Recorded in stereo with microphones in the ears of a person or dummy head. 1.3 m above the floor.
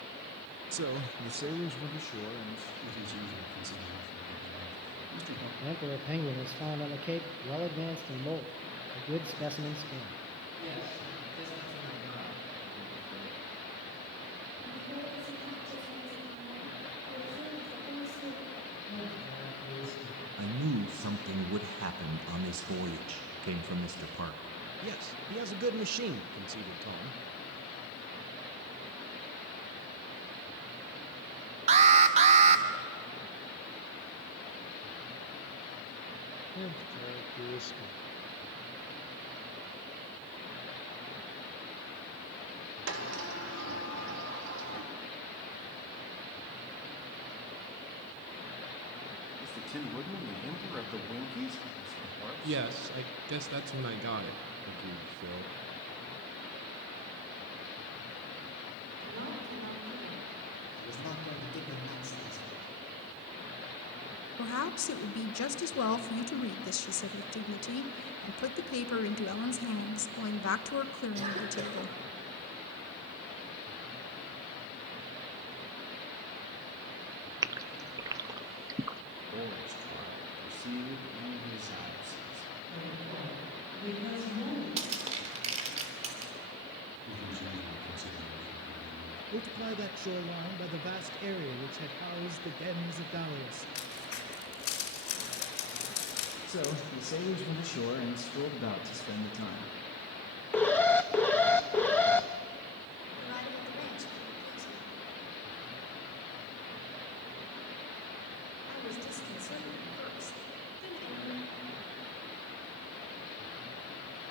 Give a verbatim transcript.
So, the sailors went ashore and we continued our consideration of the drive. Mister Buck. Emperor penguin was found on the Cape, well advanced in molt, a good specimen skin. Yes, this is my God. I knew something would happen on this voyage, came from Mister Park. Yes, he has a good machine, conceded Tom. Mister Tin Woodman, the Emperor of the Winkies? Yes, I guess that's when I got it. Thank you, Phil. Perhaps it would be just as well for you to read this, she said with dignity, and put the paper into Ellen's hands, going back to her clearing of the table. Boris perceived in his absence. Because multiply that shoreline by the vast area which had housed the dens of Dalius. So, the sailors went ashore and strolled about to spend the time. I was disconcerted at first. Then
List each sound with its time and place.
0.7 s a man speaking: 85° right, 0.7 m; by 2.7 s 30° left (ahead or behind), 1.3 m
2.8 s a man speaking: 85° right, 2.5 m
5.6 s a man speaking: 10° right (ahead or behind), 0.9 m
10.6 s a man speaking: 65° right (ahead or behind), 9.5 m
14.6 s a woman speaking: 35° right (ahead or behind), 7 m
18.9 s a man speaking: 30° left (ahead or behind), 7.5 m
20.4 s a man speaking: 90° right, 0.9 m
24.8 s a man speaking: 55° right (ahead or behind), 0.7 m
31.7 s an alarm: 40° right (ahead or behind), 1.2 m
36.5 s a man speaking: 30° left (ahead or behind), 1.1 m
42.9 s a sliding door: 75° right (ahead or behind), 2.5 m
49.4 s a man speaking: 5° right (ahead or behind), 2 m
52.4 s a man speaking: 70° right (ahead or behind), 0.9 m
59.0 s a woman speaking: 60° right (ahead or behind), 4.5 m
60.7 s a man speaking: 85° left, 4.5 m
64.4 s a woman speaking: 80° left, 1.4 m
71.2 s a cough: 40° right (ahead or behind), 3.5 m
77.4 s a gasp: 20° right (ahead or behind), 0.5 m
79.3 s a man speaking: 40° right (ahead or behind), 1.6 m
82.7 s a woman speaking: 25° right (ahead or behind), 9.5 m
84.8 s crushing: 40° right (ahead or behind), 3 m
87.1 s a man speaking: 65° right (ahead or behind), 3 m
89.3 s a man speaking: 45° right (ahead or behind), 0.6 m
93.8 s a crack: 85° left, 5.5 m
96.5 s a man speaking: 85° left, 1.4 m
100.5 s an alarm: 5° left (ahead or behind), 0.9 m
103.2 s a woman speaking: 75° left (ahead or behind), 5.5 m
108.7 s a woman speaking: 70° left (ahead or behind), 6 m